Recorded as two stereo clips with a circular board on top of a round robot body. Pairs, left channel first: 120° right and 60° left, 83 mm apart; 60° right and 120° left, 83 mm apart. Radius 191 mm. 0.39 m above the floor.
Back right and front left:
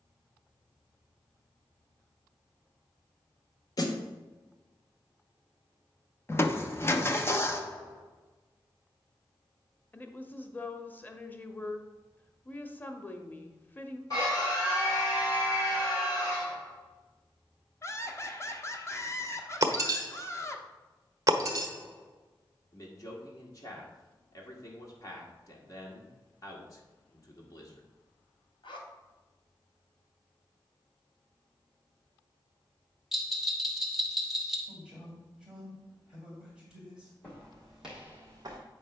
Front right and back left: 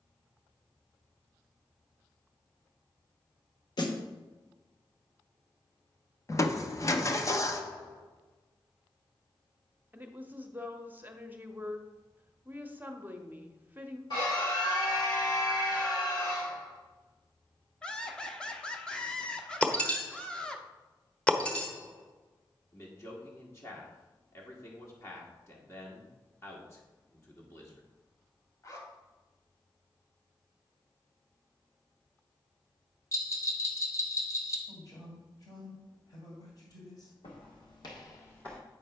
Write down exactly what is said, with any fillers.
And it was as though this energy were reassembling me, fitting Amid joking and chaff, everything was packed and then out into the blizzard. Oh, John, John, have I brought you to this?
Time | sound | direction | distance
3.8 | a snare drum | 80° right | 1.3 m
6.3 | crushing | 80° right | 1.1 m
9.9 | a woman speaking | straight behind | 1.1 m
14.1 | a scream | 80° right | 3 m
17.8 | laughter | 130° right | 1.3 m
19.6 | breaking glass | 15° left | 1.3 m
22.7 | a man speaking | 95° right | 1.8 m
28.6 | a zipper | 105° right | 1.8 m
33.1 | a bell | 25° right | 1.7 m
34.7 | a man speaking | 25° right | 2.5 m
37.2 | footsteps | 45° right | 2.0 m